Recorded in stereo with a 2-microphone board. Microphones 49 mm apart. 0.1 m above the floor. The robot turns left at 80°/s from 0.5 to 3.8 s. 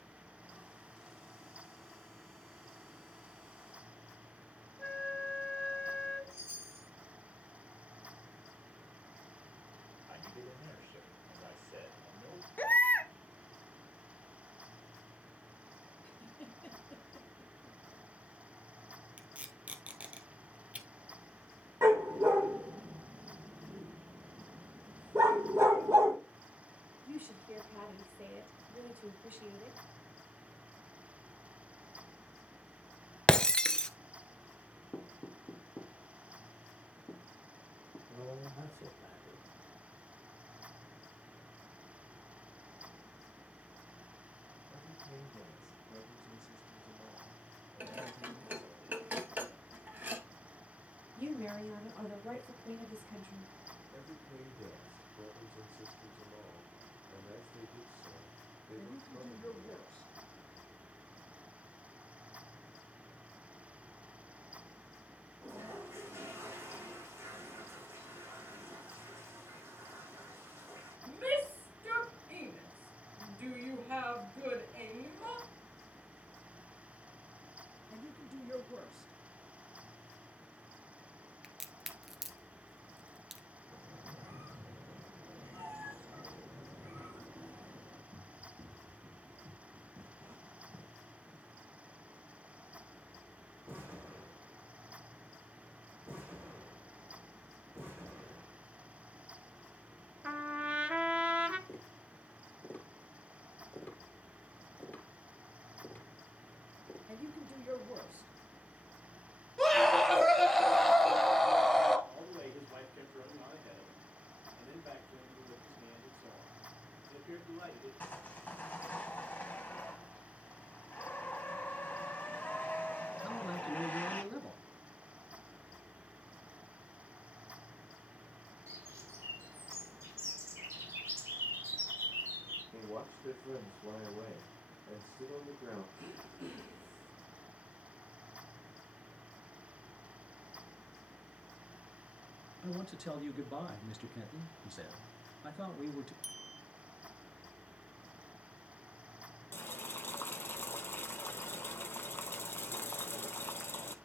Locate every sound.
4.8 s a flute: 5° left (ahead or behind), 1.2 m
6.3 s a chime: 60° right (ahead or behind), 4 m
10.1 s a man speaking: 80° right, 6.5 m
12.6 s a baby crying: 40° left (ahead or behind), 0.6 m
16.0 s a giggle: 30° left (ahead or behind), 2.5 m
19.2 s tape being pulled: 30° right (ahead or behind), 1.2 m
21.8 s a dog barking: 70° right (ahead or behind), 1.4 m
27.0 s a woman speaking: 40° right (ahead or behind), 2.5 m
33.3 s breaking glass: 20° left (ahead or behind), 0.5 m
34.9 s knocking: 40° left (ahead or behind), 2 m
38.1 s a man speaking: 75° right (ahead or behind), 4 m
44.7 s a man speaking: 15° right (ahead or behind), 2.5 m
47.8 s dishes clattering: 40° right (ahead or behind), 1.1 m
51.2 s a woman speaking: 45° right (ahead or behind), 2.5 m
53.9 s a man speaking: 50° right (ahead or behind), 2 m
58.8 s a woman speaking: 20° left (ahead or behind), 1.1 m
65.4 s a toilet flushing: 75° right (ahead or behind), 5.5 m
71.1 s a shout: 45° right (ahead or behind), 2 m
77.9 s a woman speaking: 10° right (ahead or behind), 1.2 m
81.4 s a crack: 5° right (ahead or behind), 1.2 m
83.7 s a squeak: 80° right, 3.5 m
88.1 s running footsteps: 85° right, 2 m; by 91.5 s 75° right (ahead or behind), 4.5 m
93.7 s an explosion: 55° right (ahead or behind), 3.5 m
100.2 s a trumpet: 30° right (ahead or behind), 0.7 m
101.7 s tapping: 40° left (ahead or behind), 2.5 m
107.1 s a woman speaking: 35° right (ahead or behind), 1.5 m
109.6 s a scream: 5° left (ahead or behind), 1.6 m
112.1 s a man speaking: 65° right (ahead or behind), 4 m
118.0 s sawing: 35° left (ahead or behind), 1.4 m
123.2 s a man speaking: 10° right (ahead or behind), 1.3 m
128.7 s a bird: 75° right (ahead or behind), 4.5 m
132.7 s a man speaking: 60° right (ahead or behind), 3 m
135.9 s throat clearing: 50° right (ahead or behind), 2 m
142.6 s a man speaking: 15° right (ahead or behind), 1.4 m
146.2 s a bell: centre (ahead or behind), 1.0 m
149.5 s boiling: 50° left (ahead or behind), 0.6 m